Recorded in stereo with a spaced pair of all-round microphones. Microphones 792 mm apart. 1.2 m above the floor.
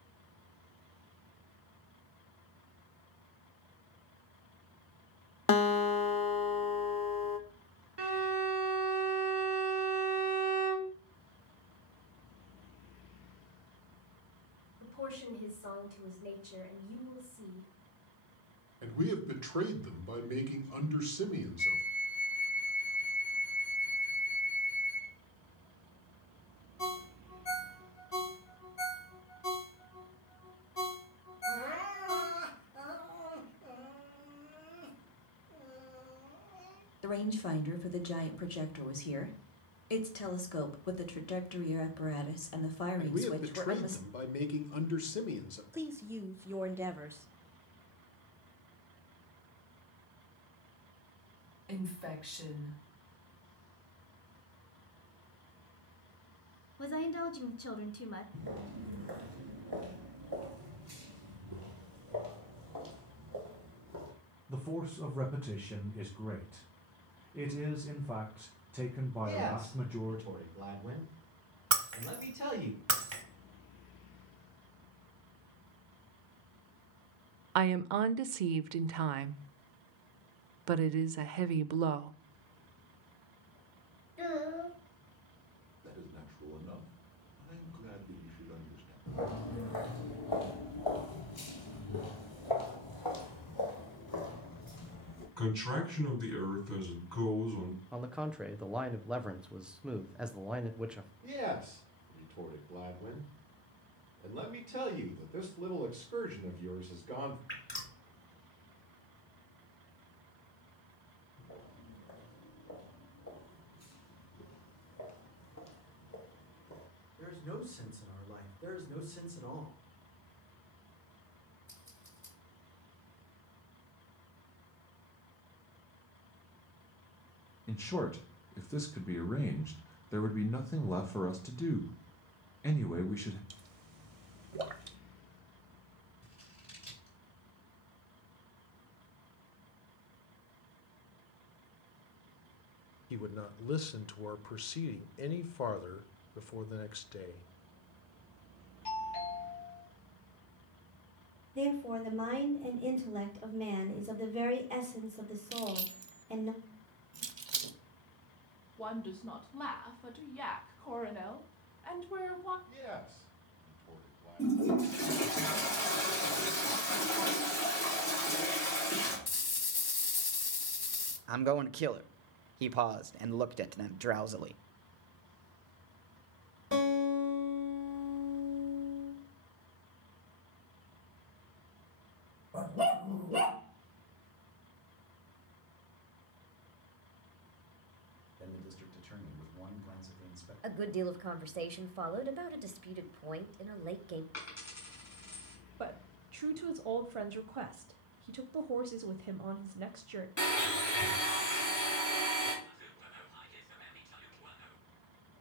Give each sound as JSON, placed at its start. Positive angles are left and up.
{"t": 5.5, "sound": "a guitar", "side_deg": 25, "distance_m": 0.7}
{"t": 8.0, "sound": "a violin", "side_deg": -30, "distance_m": 0.9}
{"t": 14.8, "sound": "a woman speaking", "side_deg": -15, "distance_m": 3.0}
{"t": 18.8, "sound": "a man speaking", "side_deg": -45, "distance_m": 1.5}
{"t": 21.6, "sound": "a flute", "side_deg": 40, "distance_m": 0.6}
{"t": 26.8, "sound": "a ringtone", "side_deg": 50, "distance_m": 1.2}
{"t": 31.5, "sound": "crying", "side_deg": 15, "distance_m": 3.0}
{"t": 37.0, "sound": "a woman speaking", "side_deg": 50, "distance_m": 1.3}
{"t": 43.0, "sound": "a man speaking", "side_deg": 65, "distance_m": 1.1}
{"t": 45.7, "sound": "a woman speaking", "side_deg": -5, "distance_m": 0.8}
{"t": 51.7, "sound": "a woman speaking", "side_deg": -30, "distance_m": 2.5}
{"t": 56.8, "sound": "a woman speaking", "side_deg": 20, "distance_m": 0.9}
{"t": 58.3, "sound": "footsteps", "side_deg": -25, "distance_m": 1.4}
{"t": 64.5, "sound": "a man speaking", "side_deg": -5, "distance_m": 1.2}
{"t": 69.2, "sound": "a man speaking", "side_deg": -5, "distance_m": 3.5}
{"t": 71.7, "sound": "breaking glass", "side_deg": -70, "distance_m": 1.6}
{"t": 77.5, "sound": "a woman speaking", "side_deg": -70, "distance_m": 0.6}
{"t": 84.2, "sound": "a child speaking", "side_deg": -10, "distance_m": 4.0}
{"t": 85.8, "sound": "a man speaking", "side_deg": -15, "distance_m": 4.0}
{"t": 89.1, "sound": "footsteps", "side_deg": 25, "distance_m": 2.0}
{"t": 95.4, "sound": "a man speaking", "side_deg": 20, "distance_m": 3.0}
{"t": 97.9, "sound": "a man speaking", "side_deg": 0, "distance_m": 0.5}
{"t": 101.2, "sound": "a man speaking", "side_deg": -60, "distance_m": 1.4}
{"t": 107.5, "sound": "dripping", "side_deg": 15, "distance_m": 3.0}
{"t": 111.4, "sound": "footsteps", "side_deg": 15, "distance_m": 3.0}
{"t": 117.2, "sound": "a man speaking", "side_deg": 15, "distance_m": 4.0}
{"t": 121.7, "sound": "scissors", "side_deg": 20, "distance_m": 4.0}
{"t": 127.7, "sound": "a man speaking", "side_deg": 5, "distance_m": 0.8}
{"t": 133.5, "sound": "a pop", "side_deg": -45, "distance_m": 0.8}
{"t": 136.2, "sound": "scissors", "side_deg": 10, "distance_m": 4.0}
{"t": 143.1, "sound": "a man speaking", "side_deg": 65, "distance_m": 0.8}
{"t": 148.8, "sound": "a doorbell", "side_deg": 20, "distance_m": 3.5}
{"t": 151.6, "sound": "a woman speaking", "side_deg": -10, "distance_m": 2.5}
{"t": 155.5, "sound": "keys jangling", "side_deg": -40, "distance_m": 0.5}
{"t": 158.8, "sound": "a woman speaking", "side_deg": 0, "distance_m": 1.7}
{"t": 162.7, "sound": "a man speaking", "side_deg": -40, "distance_m": 2.0}
{"t": 164.4, "sound": "a toilet flushing", "side_deg": 5, "distance_m": 3.0}
{"t": 169.3, "sound": "a rattle", "side_deg": 30, "distance_m": 0.6}
{"t": 171.3, "sound": "a man speaking", "side_deg": -65, "distance_m": 0.5}
{"t": 176.7, "sound": "a guitar", "side_deg": -15, "distance_m": 4.0}
{"t": 182.5, "sound": "a dog barking", "side_deg": -10, "distance_m": 2.0}
{"t": 188.4, "sound": "a man speaking", "side_deg": -15, "distance_m": 4.5}
{"t": 190.6, "sound": "a woman speaking", "side_deg": -50, "distance_m": 0.9}
{"t": 194.3, "sound": "a dropped coin", "side_deg": 20, "distance_m": 3.5}
{"t": 195.8, "sound": "a woman speaking", "side_deg": -45, "distance_m": 0.6}
{"t": 200.4, "sound": "a blender", "side_deg": 20, "distance_m": 2.5}
{"t": 202.6, "sound": "whispering", "side_deg": -80, "distance_m": 1.3}